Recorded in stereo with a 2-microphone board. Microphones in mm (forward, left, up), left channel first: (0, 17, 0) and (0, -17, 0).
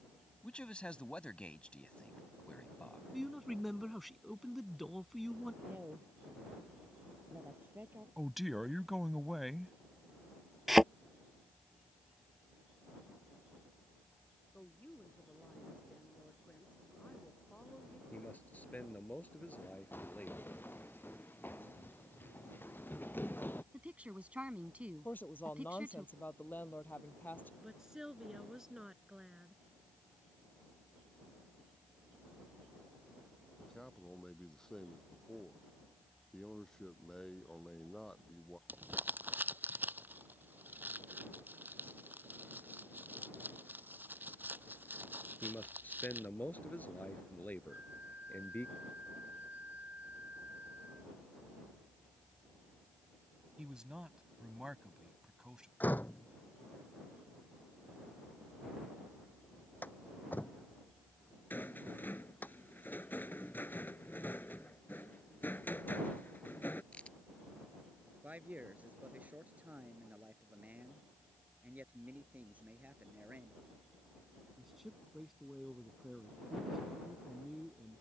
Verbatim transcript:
Which of us has the weather gauge, do you think? Queried Bob. Do you not remember how she opened the door for you one... No. Let us stretch our... Oh dear, are you going away? Go you into the lion's den, Lord Prince. I will follow you. He must spend the most of his life related. The picture was charming, too. Of course it was all nonsense about the landlord having passed. But Sylvia was not glad. The capital may be the same as before. The ownership may or may not be what... He must spend the most of his life in labor and be... He was not remarkably precocious. Five years is but a short time in the life of a man, and yet many things may happen therein. As Chip raced away over the prairie, he was a new and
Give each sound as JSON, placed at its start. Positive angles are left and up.
{"t": 0.4, "sound": "a man speaking", "side_deg": 35}
{"t": 3.1, "sound": "a man speaking", "side_deg": 0}
{"t": 5.6, "sound": "a woman speaking", "side_deg": -70}
{"t": 8.2, "sound": "a man speaking", "side_deg": -5}
{"t": 10.7, "sound": "a thud", "side_deg": -5}
{"t": 14.5, "sound": "a woman speaking", "side_deg": 45}
{"t": 18.1, "sound": "a man speaking", "side_deg": 50}
{"t": 19.5, "sound": "running footsteps", "side_deg": 85}
{"t": 23.7, "sound": "a woman speaking", "side_deg": -40}
{"t": 25.1, "sound": "a woman speaking", "side_deg": 65}
{"t": 27.6, "sound": "a woman speaking", "side_deg": -15}
{"t": 33.6, "sound": "a man speaking", "side_deg": 15}
{"t": 38.7, "sound": "crumpling", "side_deg": -70}
{"t": 45.4, "sound": "a man speaking", "side_deg": 55}
{"t": 47.7, "sound": "a flute", "side_deg": -55}
{"t": 53.6, "sound": "a man speaking", "side_deg": -20}
{"t": 55.8, "sound": "a door slam", "side_deg": 55}
{"t": 61.5, "sound": "a rattle", "side_deg": 75}
{"t": 66.9, "sound": "a crack", "side_deg": 35}
{"t": 68.2, "sound": "a man speaking", "side_deg": -50}
{"t": 74.6, "sound": "a man speaking", "side_deg": -5}